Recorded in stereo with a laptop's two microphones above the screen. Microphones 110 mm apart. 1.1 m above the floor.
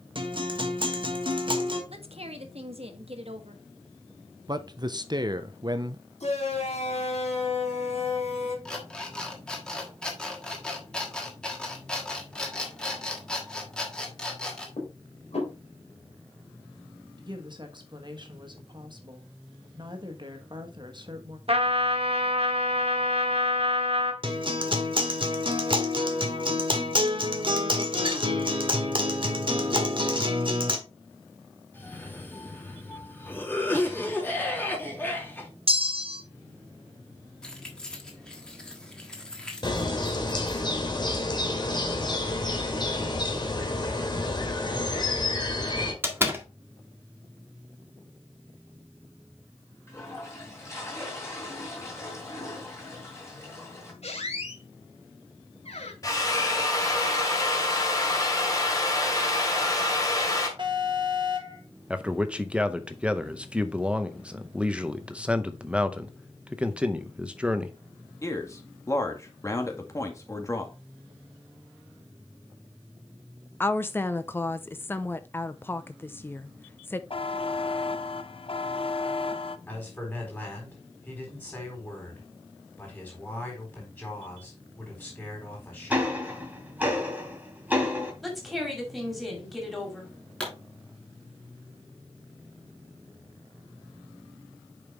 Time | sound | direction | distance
0.1 | a guitar | 45° right (ahead or behind) | 1.4 m
1.9 | a woman speaking | 65° right (ahead or behind) | 1.3 m
4.5 | a man speaking | 40° right (ahead or behind) | 0.6 m
6.2 | a shout | 80° left | 3 m
8.7 | an alarm clock | 10° left (ahead or behind) | 1.4 m
14.8 | dishes clattering | 80° left | 3 m
17.2 | a woman speaking | 45° right (ahead or behind) | 1.2 m
21.5 | a trumpet | 60° right (ahead or behind) | 1.1 m
24.2 | a guitar | 50° right (ahead or behind) | 1.5 m
31.7 | a cough | 20° left (ahead or behind) | 2.5 m
35.7 | a bell | 55° right (ahead or behind) | 0.8 m
37.4 | keys jangling | 5° left (ahead or behind) | 1.3 m
39.6 | a bird | 40° left (ahead or behind) | 2.0 m
46.0 | a door slam | 20° right (ahead or behind) | 1.8 m
49.9 | a toilet flushing | 25° left (ahead or behind) | 2.5 m
54.0 | a squeak | 70° left (ahead or behind) | 2 m
56.0 | a drill | 30° left (ahead or behind) | 2.5 m
60.6 | an alarm | 45° right (ahead or behind) | 2.5 m
61.9 | a man speaking | 10° right (ahead or behind) | 0.6 m
68.2 | a man speaking | 25° left (ahead or behind) | 2.0 m
73.6 | a woman speaking | 20° left (ahead or behind) | 0.6 m
77.1 | a buzzer | 55° left (ahead or behind) | 0.5 m
79.7 | a man speaking | 20° left (ahead or behind) | 4 m
85.9 | ticking | 15° right (ahead or behind) | 1.8 m
88.2 | a woman speaking | centre (ahead or behind) | 2.5 m
90.4 | a pop | 10° left (ahead or behind) | 3 m